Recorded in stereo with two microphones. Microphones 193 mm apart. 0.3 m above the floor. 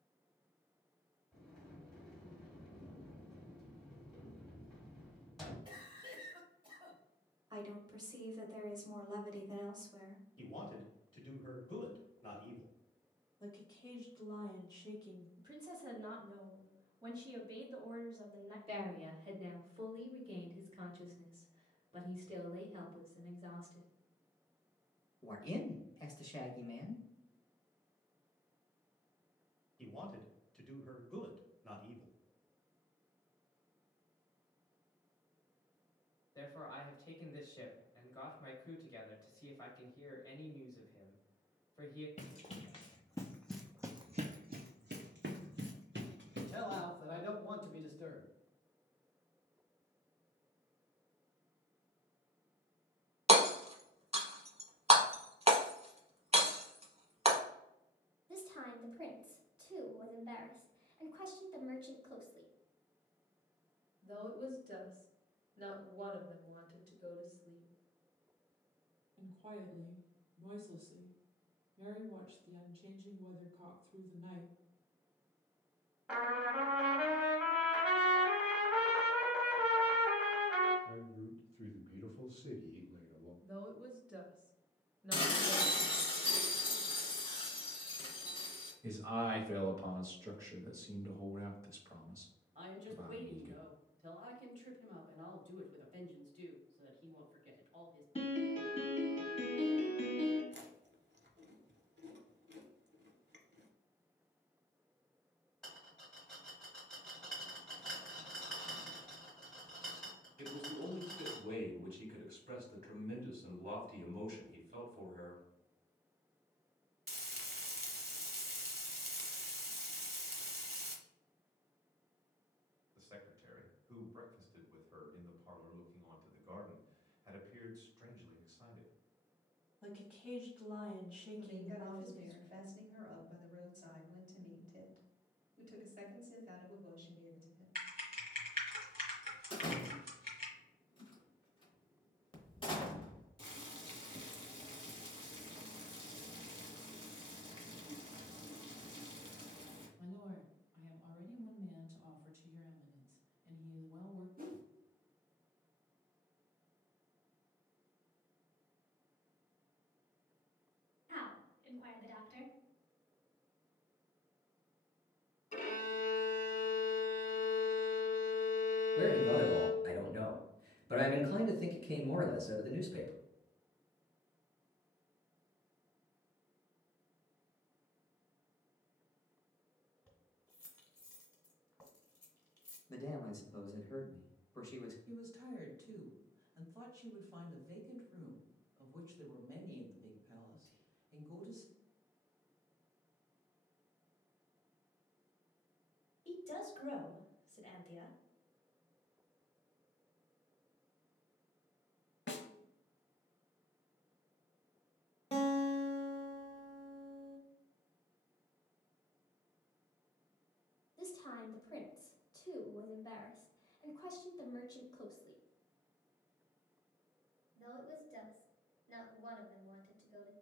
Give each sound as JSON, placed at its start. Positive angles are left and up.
{"t": 1.3, "sound": "a sliding door", "side_deg": 0, "distance_m": 1.3}
{"t": 5.7, "sound": "a cough", "side_deg": -25, "distance_m": 1.1}
{"t": 7.5, "sound": "a woman speaking", "side_deg": -20, "distance_m": 1.0}
{"t": 10.4, "sound": "a man speaking", "side_deg": 25, "distance_m": 1.2}
{"t": 13.4, "sound": "a woman speaking", "side_deg": 20, "distance_m": 1.0}
{"t": 15.4, "sound": "a woman speaking", "side_deg": -25, "distance_m": 1.5}
{"t": 18.7, "sound": "a woman speaking", "side_deg": -30, "distance_m": 1.1}
{"t": 25.2, "sound": "a man speaking", "side_deg": 20, "distance_m": 0.9}
{"t": 29.8, "sound": "a man speaking", "side_deg": 5, "distance_m": 1.0}
{"t": 36.4, "sound": "a man speaking", "side_deg": 20, "distance_m": 1.5}
{"t": 42.2, "sound": "running footsteps", "side_deg": 35, "distance_m": 1.1}
{"t": 46.5, "sound": "a man speaking", "side_deg": -5, "distance_m": 1.7}
{"t": 53.3, "sound": "hammering", "side_deg": -30, "distance_m": 0.6}
{"t": 58.3, "sound": "a woman speaking", "side_deg": -25, "distance_m": 1.6}
{"t": 64.0, "sound": "a woman speaking", "side_deg": -45, "distance_m": 1.8}
{"t": 69.2, "sound": "a woman speaking", "side_deg": -30, "distance_m": 1.6}
{"t": 76.1, "sound": "a trumpet", "side_deg": -5, "distance_m": 1.0}
{"t": 80.8, "sound": "a man speaking", "side_deg": -25, "distance_m": 1.5}
{"t": 83.4, "sound": "a woman speaking", "side_deg": -5, "distance_m": 0.9}
{"t": 85.1, "sound": "dishes clattering", "side_deg": 25, "distance_m": 0.7}
{"t": 88.8, "sound": "a man speaking", "side_deg": -15, "distance_m": 1.1}
{"t": 92.5, "sound": "a woman speaking", "side_deg": -35, "distance_m": 1.3}
{"t": 98.2, "sound": "a piano", "side_deg": 35, "distance_m": 1.3}
{"t": 100.5, "sound": "chewing", "side_deg": -65, "distance_m": 0.8}
{"t": 105.6, "sound": "a rattle", "side_deg": 5, "distance_m": 1.3}
{"t": 110.4, "sound": "a man speaking", "side_deg": -45, "distance_m": 2.0}
{"t": 117.1, "sound": "frying", "side_deg": -60, "distance_m": 0.8}
{"t": 123.0, "sound": "a man speaking", "side_deg": -20, "distance_m": 1.4}
{"t": 129.8, "sound": "a woman speaking", "side_deg": -5, "distance_m": 2.0}
{"t": 131.4, "sound": "a woman speaking", "side_deg": -40, "distance_m": 1.9}
{"t": 137.8, "sound": "typing on a keyboard", "side_deg": -50, "distance_m": 1.4}
{"t": 139.5, "sound": "a door slam", "side_deg": 25, "distance_m": 0.9}
{"t": 143.4, "sound": "boiling", "side_deg": -25, "distance_m": 0.9}
{"t": 150.0, "sound": "a woman speaking", "side_deg": -15, "distance_m": 1.7}
{"t": 154.4, "sound": "a whoosh", "side_deg": -45, "distance_m": 0.7}
{"t": 161.1, "sound": "a woman speaking", "side_deg": -40, "distance_m": 1.9}
{"t": 165.5, "sound": "a violin", "side_deg": 45, "distance_m": 0.9}
{"t": 169.0, "sound": "a man speaking", "side_deg": -55, "distance_m": 2.0}
{"t": 180.1, "sound": "keys jangling", "side_deg": 5, "distance_m": 1.4}
{"t": 182.9, "sound": "a man speaking", "side_deg": 15, "distance_m": 0.9}
{"t": 185.1, "sound": "a woman speaking", "side_deg": -15, "distance_m": 1.4}
{"t": 190.7, "sound": "whispering", "side_deg": 5, "distance_m": 1.5}
{"t": 196.2, "sound": "a woman speaking", "side_deg": 40, "distance_m": 1.2}
{"t": 202.3, "sound": "a snare drum", "side_deg": 75, "distance_m": 0.5}
{"t": 205.3, "sound": "a guitar", "side_deg": 30, "distance_m": 1.0}
{"t": 211.0, "sound": "a woman speaking", "side_deg": 20, "distance_m": 1.0}
{"t": 217.6, "sound": "a woman speaking", "side_deg": -40, "distance_m": 1.1}